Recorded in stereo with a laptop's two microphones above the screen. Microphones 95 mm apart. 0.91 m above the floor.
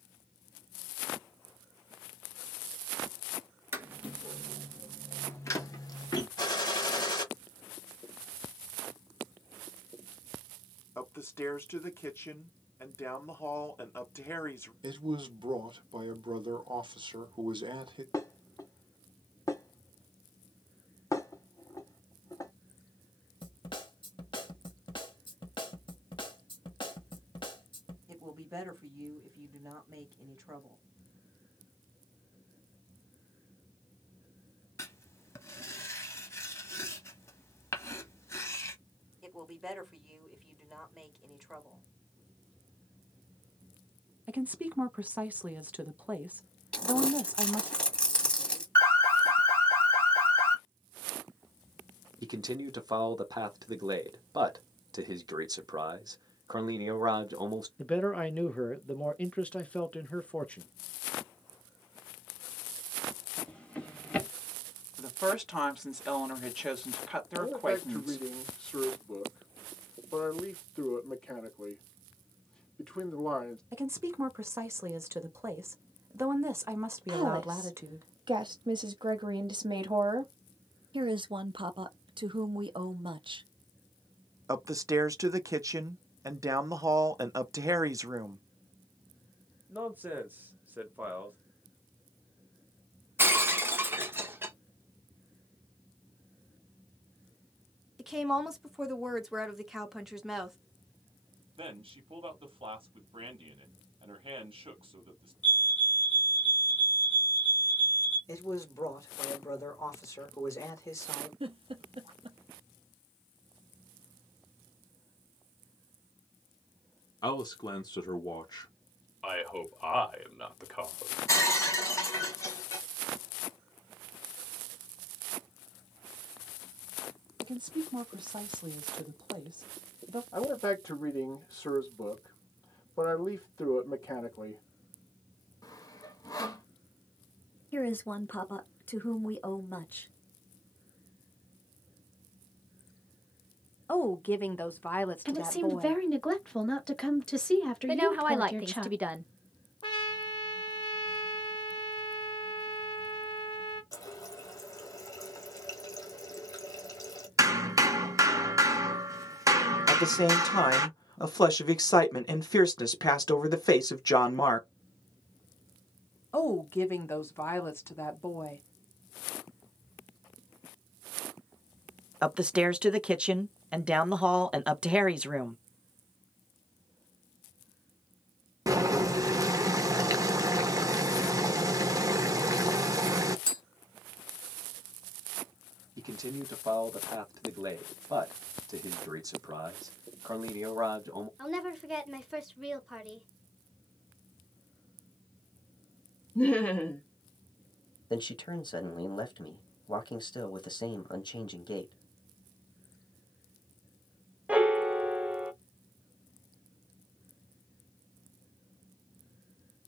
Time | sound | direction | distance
3.7 | footsteps | 25° right (ahead or behind) | 0.9 m
6.4 | a gunshot | 45° left (ahead or behind) | 1.3 m
10.9 | a man speaking | 25° left (ahead or behind) | 0.8 m
14.8 | a man speaking | 60° right (ahead or behind) | 0.9 m
18.1 | dishes clattering | 35° left (ahead or behind) | 0.9 m
23.4 | a snare drum | 60° left (ahead or behind) | 1.2 m
28.1 | a woman speaking | 30° right (ahead or behind) | 1.3 m
34.8 | writing | 30° left (ahead or behind) | 0.8 m
39.2 | a woman speaking | centre (ahead or behind) | 1.7 m
44.3 | a woman speaking | 15° right (ahead or behind) | 0.7 m
46.7 | crumpling | 10° left (ahead or behind) | 1.9 m
48.8 | an alarm | 25° left (ahead or behind) | 2.0 m
52.2 | a man speaking | 45° right (ahead or behind) | 0.9 m
57.8 | a man speaking | 10° left (ahead or behind) | 0.6 m
63.4 | a drawer | 10° left (ahead or behind) | 1.3 m
65.0 | a woman speaking | 5° right (ahead or behind) | 1.5 m
67.3 | a man speaking | 5° left (ahead or behind) | 1.4 m
73.7 | a woman speaking | 30° right (ahead or behind) | 1.2 m
77.1 | a woman speaking | 55° right (ahead or behind) | 1.1 m
80.9 | a woman speaking | 60° right (ahead or behind) | 0.5 m
84.5 | a man speaking | 35° right (ahead or behind) | 0.7 m
89.7 | a man speaking | 20° right (ahead or behind) | 0.9 m
93.2 | breaking glass | 25° right (ahead or behind) | 0.6 m
98.0 | a woman speaking | 5° right (ahead or behind) | 1.3 m
101.6 | a man speaking | 75° right (ahead or behind) | 1.1 m
105.4 | a fire alarm | 15° left (ahead or behind) | 1.9 m
108.3 | a man speaking | 35° left (ahead or behind) | 1.6 m
111.4 | a giggle | 80° right | 0.6 m
117.2 | a man speaking | 45° left (ahead or behind) | 0.8 m
119.2 | a man speaking | 5° right (ahead or behind) | 1.7 m
121.3 | breaking glass | 35° left (ahead or behind) | 1.2 m
127.4 | a woman speaking | 55° right (ahead or behind) | 0.9 m
130.3 | a man speaking | 40° left (ahead or behind) | 1.4 m
135.6 | sawing | 40° left (ahead or behind) | 0.7 m
137.7 | a woman speaking | 20° left (ahead or behind) | 1.0 m
143.9 | a woman speaking | 20° left (ahead or behind) | 0.5 m
145.2 | a woman speaking | 5° left (ahead or behind) | 1.1 m
147.9 | a woman speaking | 15° right (ahead or behind) | 0.6 m
149.8 | a trumpet | 60° left (ahead or behind) | 1.1 m
153.9 | a running tap | 40° left (ahead or behind) | 0.7 m
157.4 | hammering | 35° right (ahead or behind) | 0.7 m
159.9 | a man speaking | 40° left (ahead or behind) | 1.1 m
166.3 | a woman speaking | 25° left (ahead or behind) | 1.0 m
172.2 | a man speaking | 10° right (ahead or behind) | 0.5 m
178.7 | boiling | 40° right (ahead or behind) | 0.6 m
183.5 | tapping | 15° left (ahead or behind) | 0.9 m
186.0 | a man speaking | 40° right (ahead or behind) | 0.9 m
191.4 | a woman speaking | 5° right (ahead or behind) | 1.6 m
196.3 | laughter | 15° left (ahead or behind) | 0.7 m
198.1 | a man speaking | 50° left (ahead or behind) | 1.2 m
204.5 | a piano | 15° right (ahead or behind) | 0.5 m